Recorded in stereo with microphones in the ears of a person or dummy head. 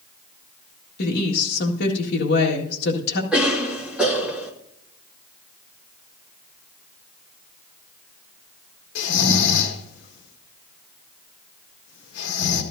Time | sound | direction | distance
1.0 | a woman speaking | 55° left (ahead or behind) | 1.9 m
3.3 | a cough | 5° right (ahead or behind) | 2 m
8.9 | snoring | 60° left (ahead or behind) | 1.7 m